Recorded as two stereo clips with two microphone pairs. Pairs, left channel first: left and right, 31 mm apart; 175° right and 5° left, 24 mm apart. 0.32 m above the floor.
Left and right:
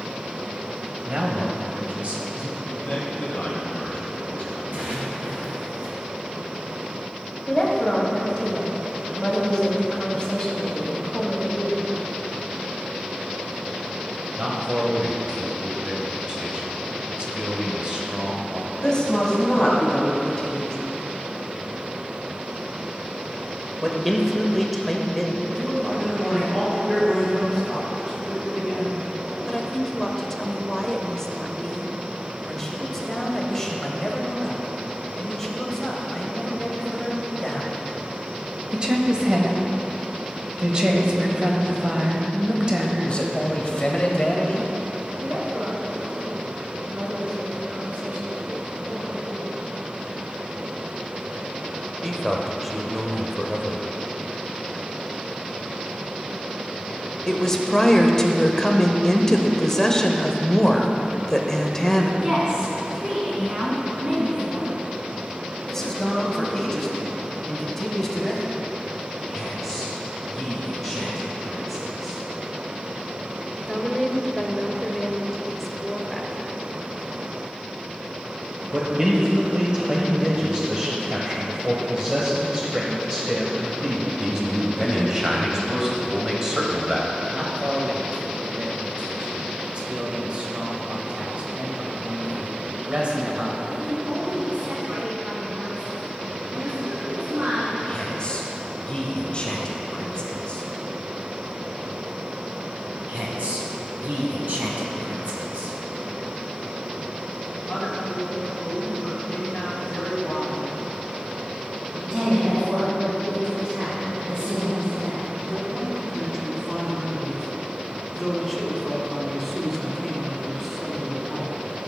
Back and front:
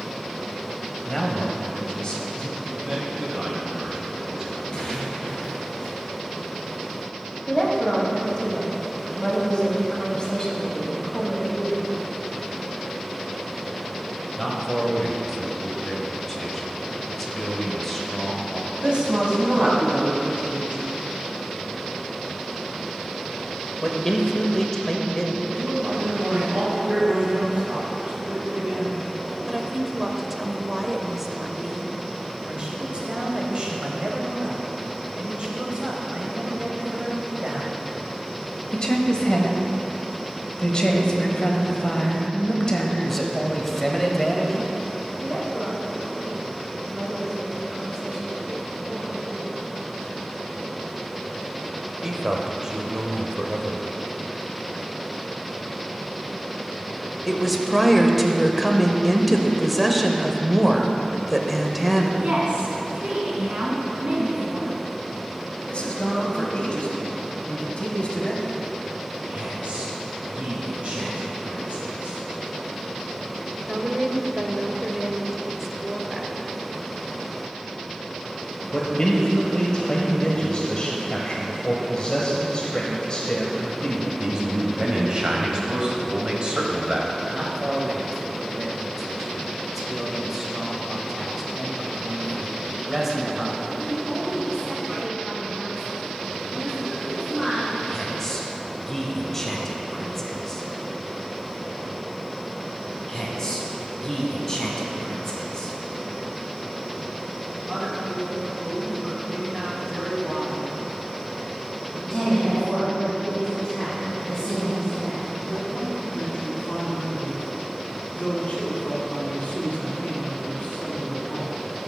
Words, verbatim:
Now what? Then the diamond version. Left wrong idea. Money was in the conversation with me. Home with you. Not far away from the railroad station. It's building a strong wall. This must not be an opportunity. What infinitely tight men do. But I think you ought to tell me why it was like me. When she looks down, I wish she might never look up. And when she looks up, I never get her down. He turned his head. The chairs were in front of the fire and looked at her. Is it only feminine vanity? He felt that she had known him forever. It was prior to her coming into the possession of more that Aunt Hannah. Yes, three now, maybe four. This has gone on for ages and continues today. Yes, the enchanted princess. Dominated by non-prevailing school factor. What infinitely tiny edges does she capture before possessing the strength to stand and lead these new penny shining explosives will make certain of that. Not far away from the railroad station. It's building a strong contacts and resting upon them. We only separate from the houses. Yes, the enchanted princess. Hence, the enchanted princess. Other people who are being out very long. Ten and four were being attacked as soon as that. Though the children felt like as soon as the king was suddenly home.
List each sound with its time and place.
1.0 s a man speaking: 105° right, 1.2 m; by 2.5 s 120° right, 2.5 m
2.6 s a man speaking: 65° left, 3.5 m
4.7 s a splash: 115° right, 3 m
7.5 s a woman speaking: 145° left, 2.0 m
14.4 s a man speaking: 95° right, 1.3 m
18.8 s a woman speaking: 35° left, 2.5 m
23.8 s a man speaking: 175° left, 1.0 m
25.4 s a man speaking: 10° right, 3.5 m
29.5 s a woman speaking: 65° left, 0.9 m
32.5 s a man speaking: 25° left, 1.7 m
38.7 s a woman speaking: 135° right, 1.2 m
43.0 s a man speaking: 115° left, 1.3 m
45.2 s a woman speaking: 85° right, 3 m
52.0 s a man speaking: 15° left, 0.9 m
57.3 s a woman speaking: 85° left, 0.8 m
62.2 s a woman speaking: 30° right, 3 m
65.7 s a man speaking: 160° left, 1.4 m
69.3 s a woman speaking: 10° left, 2 m
73.7 s a woman speaking: 30° left, 0.9 m
78.7 s a man speaking: 140° right, 1.1 m
84.2 s a man speaking: 25° right, 1.8 m
87.3 s a man speaking: 65° right, 1.3 m
93.7 s a woman speaking: 90° right, 3 m
97.9 s a woman speaking: 115° left, 1.3 m
103.1 s a woman speaking: 105° right, 2.5 m
107.7 s a woman speaking: 85° left, 3 m
112.0 s a woman speaking: 115° right, 2.5 m
115.4 s a man speaking: 175° right, 2.5 m